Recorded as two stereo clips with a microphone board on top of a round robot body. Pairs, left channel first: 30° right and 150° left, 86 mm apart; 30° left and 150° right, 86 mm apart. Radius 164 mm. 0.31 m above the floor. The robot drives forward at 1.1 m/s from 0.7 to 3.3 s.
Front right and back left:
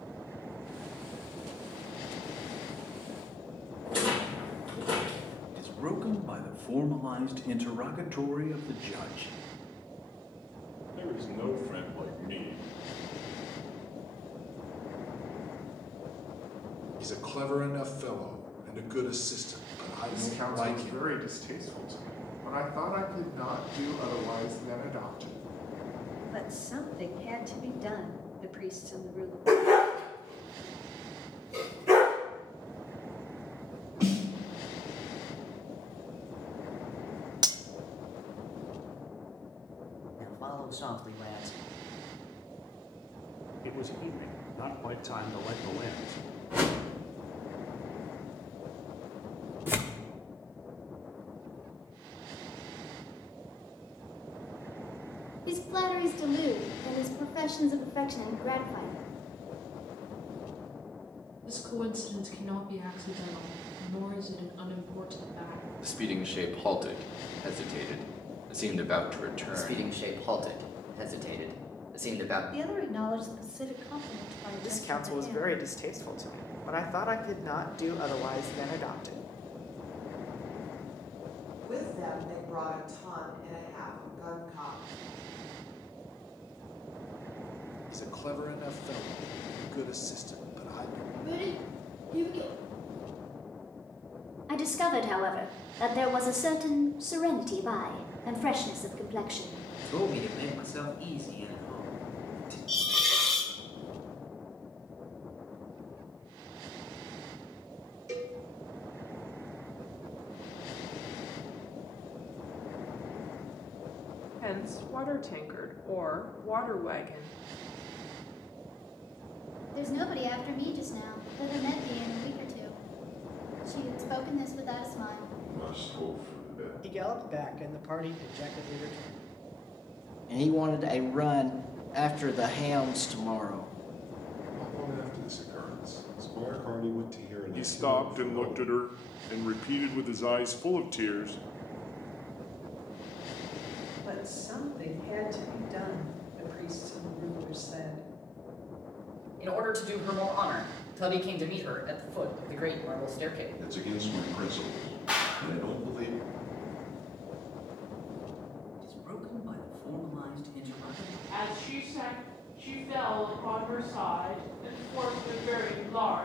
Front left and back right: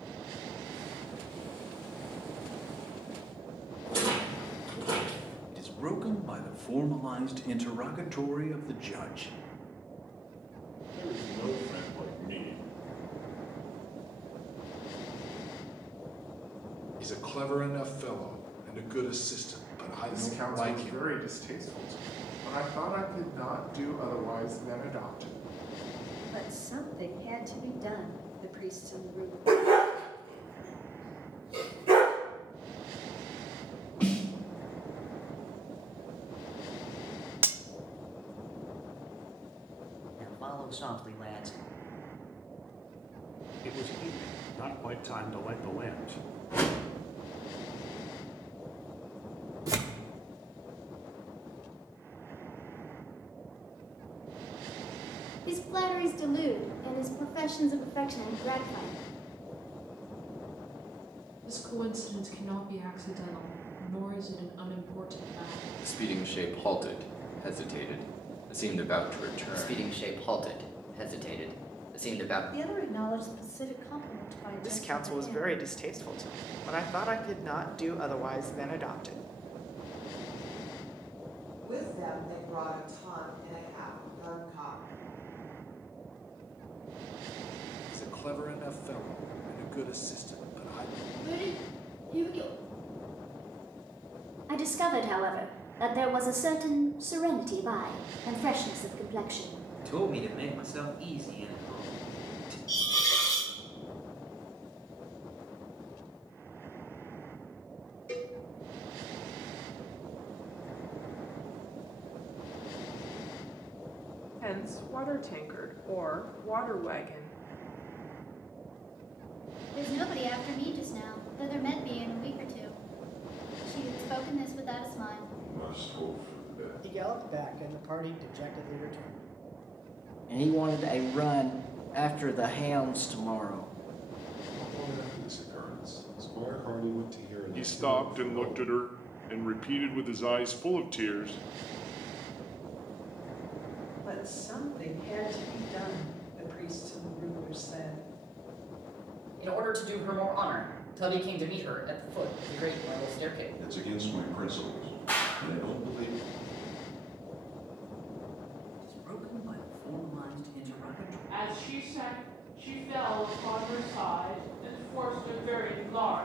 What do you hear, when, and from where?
3.9 s a rattle: straight behind, 4.5 m
5.5 s a man speaking: 125° left, 1.5 m
11.0 s a man speaking: 165° left, 4.5 m
17.0 s a man speaking: 100° left, 2 m
20.1 s a man speaking: 155° left, 3 m
26.3 s a woman speaking: 135° right, 1.9 m
29.5 s a dog barking: 160° right, 3 m
34.0 s a snare drum: 100° left, 2 m
37.4 s cutlery clinking: 150° left, 0.5 m
40.2 s a man speaking: 45° right, 1.5 m
43.6 s a man speaking: 25° right, 1.2 m
46.5 s a whoosh: 90° left, 1.9 m
49.7 s tearing paper: 155° right, 1.6 m
55.5 s a woman speaking: 5° right, 1.2 m
61.5 s a woman speaking: 160° left, 4 m
65.8 s a man speaking: 75° left, 1.2 m
69.5 s a man speaking: 100° left, 1.5 m
72.5 s a woman speaking: 70° left, 1.8 m
74.6 s a man speaking: 50° right, 1.0 m
81.6 s a woman speaking: 170° right, 3 m
87.9 s a man speaking: 15° right, 1.0 m
91.1 s a child speaking: 145° left, 3.5 m
94.5 s a woman speaking: 130° right, 1.2 m
99.8 s a man speaking: 85° right, 1.7 m
102.7 s a hiss: 60° left, 1.8 m
108.1 s a cowbell: 95° left, 2 m
114.4 s a woman speaking: straight ahead, 1.1 m
119.8 s a woman speaking: 30° right, 1.6 m
125.3 s a man speaking: 170° right, 4.5 m
126.8 s a man speaking: 130° right, 1.4 m
130.3 s a man speaking: 50° left, 1.0 m
134.6 s a man speaking: 160° right, 1.8 m
137.6 s a man speaking: 35° right, 0.9 m
144.0 s a woman speaking: 105° left, 3.5 m
149.4 s a man speaking: 160° right, 3 m
153.6 s a man speaking: 160° right, 4.5 m
155.1 s a gunshot: 80° left, 1.3 m
158.8 s a man speaking: 155° left, 3.5 m
161.3 s a woman speaking: 150° right, 3 m